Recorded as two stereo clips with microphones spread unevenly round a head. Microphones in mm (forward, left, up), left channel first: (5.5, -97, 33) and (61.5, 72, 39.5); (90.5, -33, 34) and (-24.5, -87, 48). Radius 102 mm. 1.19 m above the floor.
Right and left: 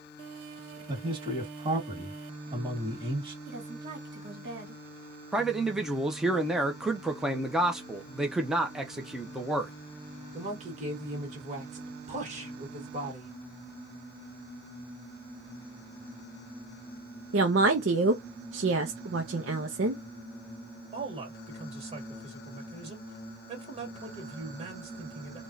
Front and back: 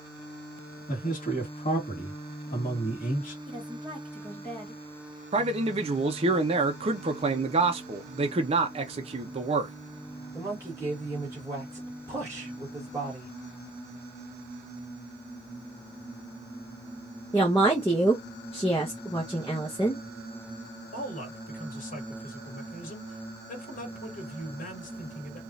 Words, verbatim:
A history of property among the ancients. He doesn't like to go to bed. Private individuals here and there could proclaim the gospel. They could not execute the word. The monkey gave the image of wax a push with his body. They don't mind, do you? She asked, watching Allison. All life becomes a psychophysical mechanism, and from that point of view, man's thinking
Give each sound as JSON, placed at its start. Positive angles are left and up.
{"t": 0.9, "sound": "a man speaking", "azimuth_deg": 10, "distance_m": 1.8}
{"t": 3.5, "sound": "a woman speaking", "azimuth_deg": 115, "distance_m": 1.7}
{"t": 5.3, "sound": "a man speaking", "azimuth_deg": 160, "distance_m": 0.8}
{"t": 10.3, "sound": "a woman speaking", "azimuth_deg": 130, "distance_m": 1.7}
{"t": 17.3, "sound": "a woman speaking", "azimuth_deg": 100, "distance_m": 0.8}
{"t": 20.9, "sound": "a man speaking", "azimuth_deg": 15, "distance_m": 1.8}